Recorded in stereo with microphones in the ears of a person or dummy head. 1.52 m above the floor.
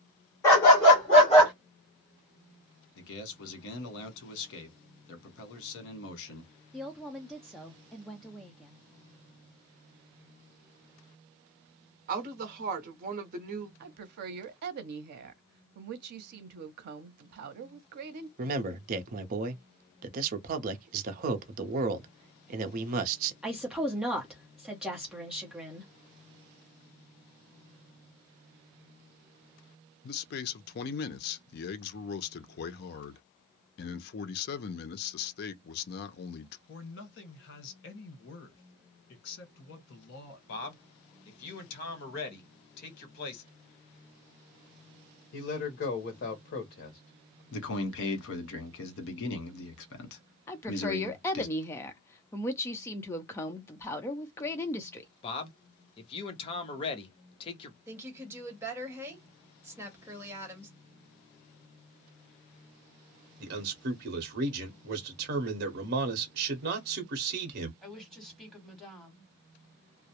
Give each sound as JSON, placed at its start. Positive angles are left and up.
{"t": 0.4, "sound": "a dog barking", "side_deg": 20, "distance_m": 1.5}
{"t": 3.0, "sound": "a man speaking", "side_deg": 70, "distance_m": 1.1}
{"t": 6.7, "sound": "a woman speaking", "side_deg": 5, "distance_m": 0.6}
{"t": 12.1, "sound": "a woman speaking", "side_deg": -45, "distance_m": 0.7}
{"t": 13.8, "sound": "a woman speaking", "side_deg": -65, "distance_m": 0.5}
{"t": 18.4, "sound": "a man speaking", "side_deg": -45, "distance_m": 0.6}
{"t": 23.4, "sound": "a woman speaking", "side_deg": -5, "distance_m": 0.8}
{"t": 30.0, "sound": "a man speaking", "side_deg": 55, "distance_m": 0.5}
{"t": 36.7, "sound": "a man speaking", "side_deg": 65, "distance_m": 1.4}
{"t": 40.5, "sound": "a man speaking", "side_deg": 60, "distance_m": 1.3}
{"t": 45.3, "sound": "a man speaking", "side_deg": 60, "distance_m": 0.9}
{"t": 47.5, "sound": "a man speaking", "side_deg": 70, "distance_m": 1.1}
{"t": 50.5, "sound": "a woman speaking", "side_deg": 15, "distance_m": 0.6}
{"t": 55.2, "sound": "a man speaking", "side_deg": 35, "distance_m": 0.8}
{"t": 57.9, "sound": "a woman speaking", "side_deg": -15, "distance_m": 1.1}
{"t": 63.4, "sound": "a man speaking", "side_deg": -55, "distance_m": 0.9}
{"t": 67.8, "sound": "a woman speaking", "side_deg": 5, "distance_m": 1.5}